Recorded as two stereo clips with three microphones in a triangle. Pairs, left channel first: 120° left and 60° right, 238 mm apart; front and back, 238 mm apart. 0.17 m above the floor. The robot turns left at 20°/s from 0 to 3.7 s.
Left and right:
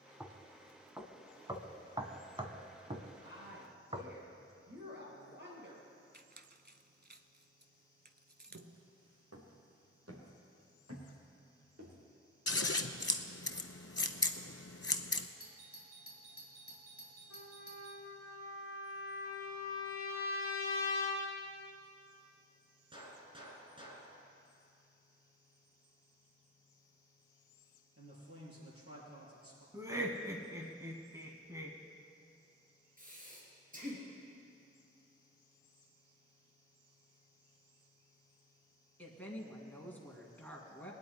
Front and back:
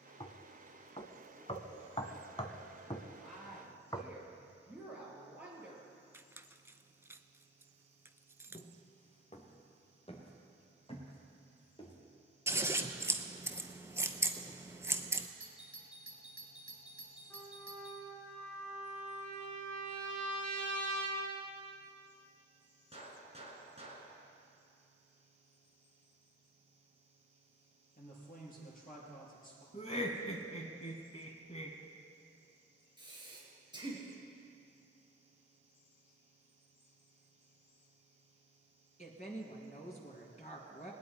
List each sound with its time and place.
0.2 s knocking: 20° left, 0.8 m; by 4.1 s 50° right, 0.8 m
3.2 s a woman speaking: 85° right, 4 m; by 5.9 s 95° right, 4 m
6.1 s a squeak: 100° right, 0.5 m
8.5 s footsteps: 60° right, 2 m; by 12.0 s 70° right, 4.5 m
12.5 s scissors: 100° left, 0.7 m
15.4 s a doorbell: 175° left, 3.5 m
17.3 s a trumpet: 85° right, 5.5 m
22.9 s a gunshot: 125° right, 2.5 m
28.0 s a man speaking: 50° right, 4.5 m
29.7 s laughter: 5° left, 1.2 m
33.0 s breathing: 110° right, 3 m
39.0 s a woman speaking: 40° left, 2.0 m